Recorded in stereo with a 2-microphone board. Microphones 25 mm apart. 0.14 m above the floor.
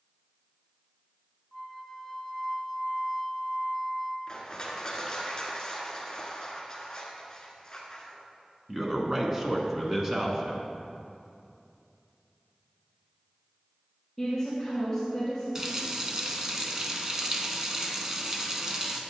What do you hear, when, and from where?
1.5 s a flute: 5° right (ahead or behind), 1.2 m
4.3 s crushing: 25° left (ahead or behind), 1.4 m
8.7 s a man speaking: 20° right (ahead or behind), 1.1 m
14.2 s a woman speaking: 5° left (ahead or behind), 2.5 m
15.6 s a running tap: 20° right (ahead or behind), 0.8 m